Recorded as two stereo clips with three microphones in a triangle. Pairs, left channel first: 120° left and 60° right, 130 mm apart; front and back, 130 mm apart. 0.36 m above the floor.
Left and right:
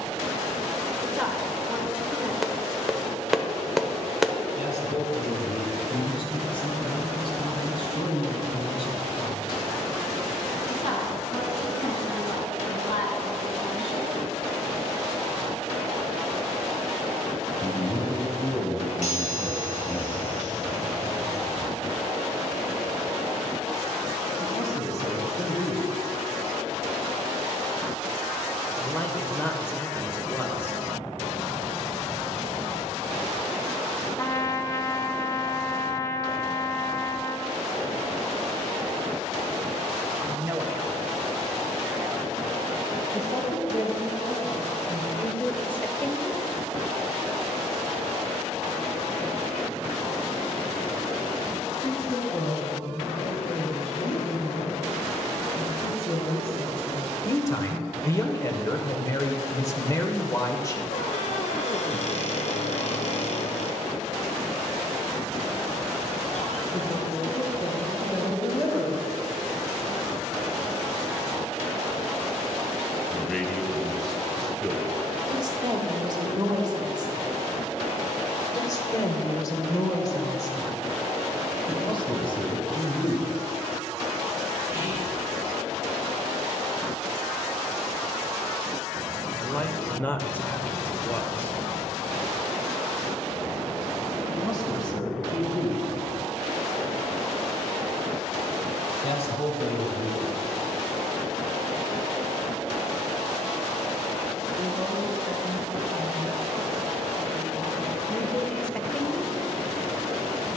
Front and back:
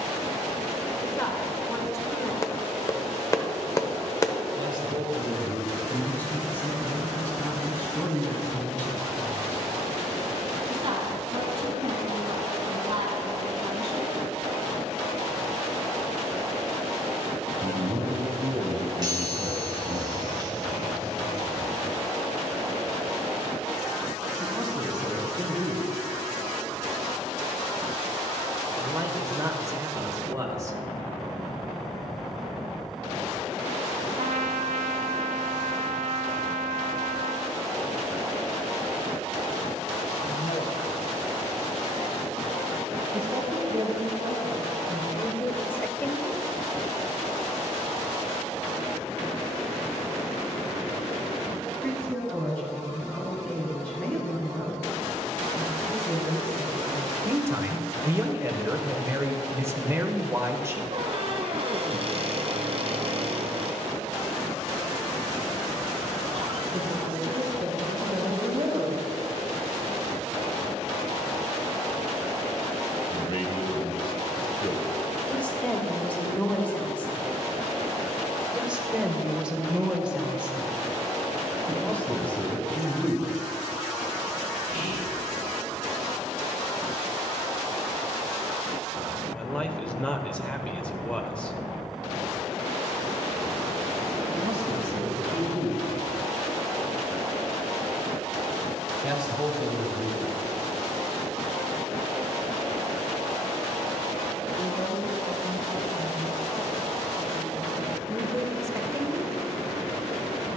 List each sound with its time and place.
1.0 s a woman speaking: 5° left, 1.2 m
2.4 s a clap: 25° left, 1.0 m
4.6 s a man speaking: 130° left, 3 m
5.9 s a man speaking: 75° left, 2.5 m
10.7 s a woman speaking: 140° left, 4 m
17.6 s a man speaking: 160° right, 2.5 m
19.0 s a chime: 130° left, 2.5 m
24.4 s a man speaking: 130° left, 2 m
28.8 s a man speaking: 165° left, 1.1 m
34.2 s a trumpet: 175° right, 0.7 m
40.2 s a man speaking: 5° left, 1.4 m
43.1 s a woman speaking: 120° left, 4 m
45.1 s a woman speaking: 55° left, 0.9 m
51.7 s a woman speaking: 80° left, 3 m
57.2 s a man speaking: 140° left, 0.9 m
60.9 s a squeak: 140° left, 1.1 m
66.7 s a woman speaking: 145° left, 3 m
73.1 s a man speaking: 35° left, 1.3 m
75.3 s a woman speaking: 70° right, 1.4 m
78.5 s a woman speaking: 105° left, 1.5 m
81.7 s a man speaking: 75° left, 2.5 m
84.7 s whispering: 10° left, 4 m
89.3 s a man speaking: 65° left, 0.8 m
94.3 s a man speaking: 165° left, 1.8 m
99.0 s a man speaking: 100° left, 2 m
104.6 s a woman speaking: straight ahead, 1.5 m
108.1 s a woman speaking: 170° right, 0.8 m